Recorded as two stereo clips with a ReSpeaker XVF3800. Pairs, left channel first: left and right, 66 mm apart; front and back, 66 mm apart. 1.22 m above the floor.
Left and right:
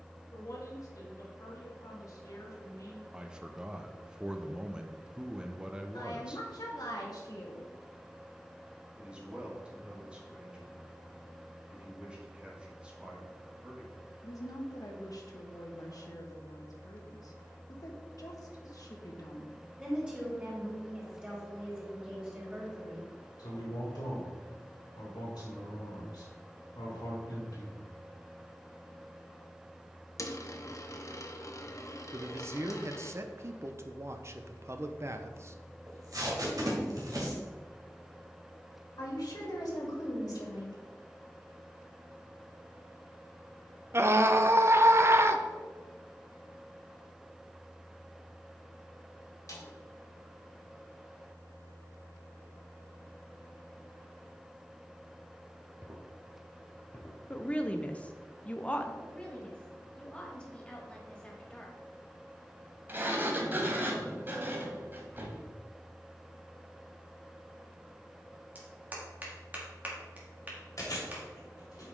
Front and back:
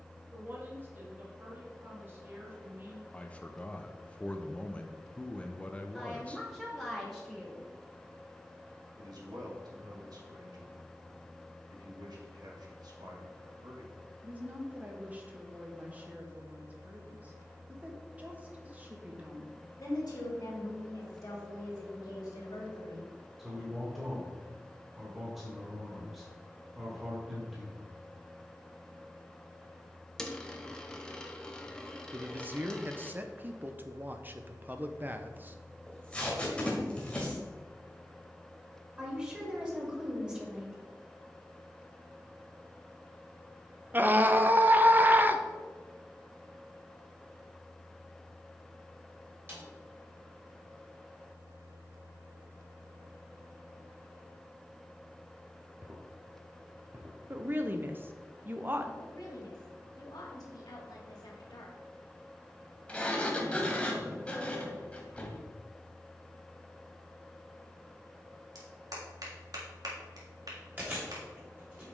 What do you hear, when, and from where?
0.3 s a woman speaking: 125° left, 1.5 m
3.1 s a man speaking: 35° right, 0.5 m
5.9 s a woman speaking: 95° left, 1.0 m
9.0 s a man speaking: 165° right, 1.8 m
14.2 s a woman speaking: 115° left, 1.4 m
19.8 s a woman speaking: 15° right, 3 m
23.4 s a man speaking: 105° left, 2.5 m
30.2 s a dropped coin: 75° left, 0.8 m
32.1 s a man speaking: 125° right, 0.7 m
35.9 s tape being pulled: 70° right, 2 m
39.0 s a woman speaking: 110° left, 2.5 m
43.9 s a scream: 125° right, 0.6 m
49.5 s a snare drum: 125° left, 3 m
55.8 s footsteps: 130° right, 1.5 m; by 57.2 s 140° left, 2.0 m
57.3 s a woman speaking: 145° left, 0.6 m
59.0 s a woman speaking: 15° left, 1.9 m
62.9 s a sliding door: 60° right, 1.2 m
68.5 s a clap: 155° right, 1.9 m
70.8 s chewing: 120° left, 3 m